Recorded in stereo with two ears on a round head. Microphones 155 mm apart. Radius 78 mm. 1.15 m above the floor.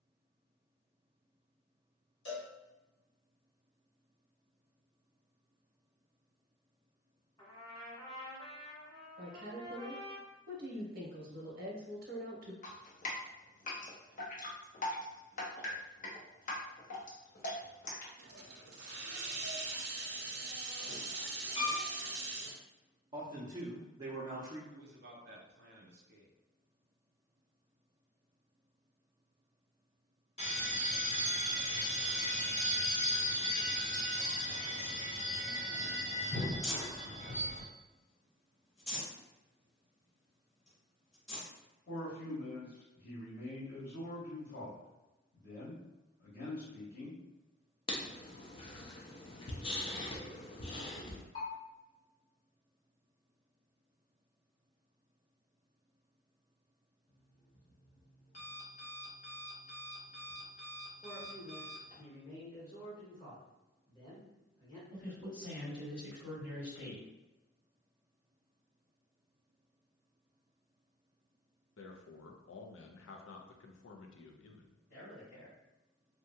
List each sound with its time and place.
2.2 s a cowbell: 75° left (ahead or behind), 1.9 m
7.4 s a trumpet: 25° left (ahead or behind), 1.8 m
9.2 s a woman speaking: 50° right (ahead or behind), 0.8 m
12.6 s dripping: 45° left (ahead or behind), 0.7 m
18.2 s a hiss: 65° right (ahead or behind), 0.6 m
21.6 s a violin: 25° left (ahead or behind), 0.6 m
23.1 s a man speaking: 20° right (ahead or behind), 0.6 m
24.7 s a man speaking: 60° right (ahead or behind), 0.8 m
30.4 s a bell: 40° left (ahead or behind), 1.0 m
36.6 s crumpling: 35° left (ahead or behind), 1.2 m
41.9 s a man speaking: 50° left (ahead or behind), 1.7 m
47.9 s writing: 30° left (ahead or behind), 0.5 m
51.4 s a bell: 50° left (ahead or behind), 1.6 m
57.1 s an alarm clock: 40° left (ahead or behind), 1.1 m
61.0 s a man speaking: 20° left (ahead or behind), 1.1 m
64.9 s a man speaking: 50° left (ahead or behind), 1.6 m
71.8 s a man speaking: 80° left, 0.5 m
74.9 s a man speaking: 65° left (ahead or behind), 1.8 m